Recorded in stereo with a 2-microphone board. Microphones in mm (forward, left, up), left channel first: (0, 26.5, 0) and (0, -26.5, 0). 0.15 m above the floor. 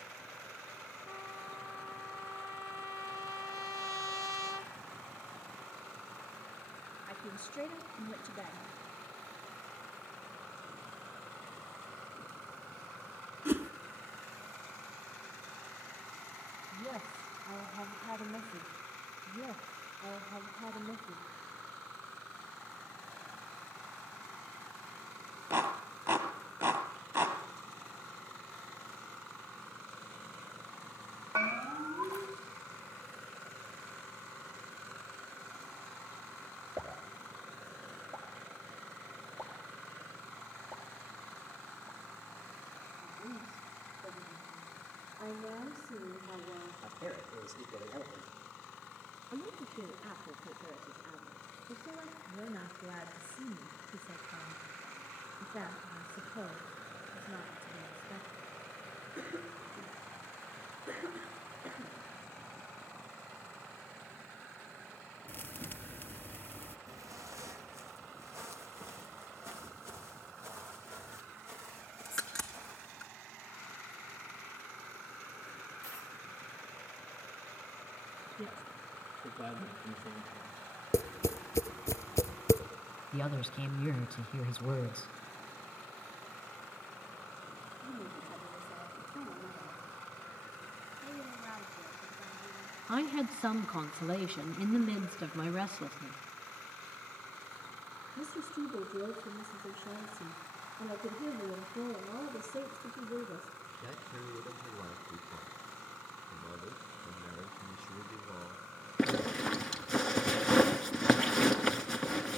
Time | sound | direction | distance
1.1 | a trumpet | 70° right (ahead or behind) | 2.5 m
7.1 | a woman speaking | 20° left (ahead or behind) | 2.0 m
13.4 | a whoosh | 45° right (ahead or behind) | 0.8 m
16.7 | a woman speaking | 25° right (ahead or behind) | 4.5 m
19.3 | a woman speaking | 20° right (ahead or behind) | 5.5 m
25.5 | a clap | 55° right (ahead or behind) | 2.5 m
31.4 | a bell | 85° right | 7.5 m
36.8 | a pop | 65° right (ahead or behind) | 4.5 m
43.0 | a woman speaking | 75° right (ahead or behind) | 6.5 m
46.8 | a man speaking | 65° right (ahead or behind) | 6.5 m
49.3 | a woman speaking | 15° right (ahead or behind) | 2 m
52.3 | a woman speaking | 30° right (ahead or behind) | 8 m
59.1 | a cough | 35° right (ahead or behind) | 2.5 m
65.3 | a thud | 35° left (ahead or behind) | 1.3 m
66.9 | footsteps | 75° right (ahead or behind) | 1.0 m
72.0 | a crack | 10° left (ahead or behind) | 2.5 m
75.8 | a dropped coin | 60° right (ahead or behind) | 5.5 m
78.4 | a woman speaking | 40° right (ahead or behind) | 3.5 m
80.9 | tapping | 65° left (ahead or behind) | 0.7 m
83.1 | a man speaking | 20° left (ahead or behind) | 1.1 m
87.8 | a woman speaking | 25° right (ahead or behind) | 9.5 m
91.0 | a woman speaking | 5° right (ahead or behind) | 1.7 m
92.9 | a woman speaking | 25° right (ahead or behind) | 1.1 m
98.2 | a woman speaking | 55° right (ahead or behind) | 3.5 m
103.7 | a man speaking | 20° right (ahead or behind) | 1.4 m
109.0 | a zipper | 5° left (ahead or behind) | 1.6 m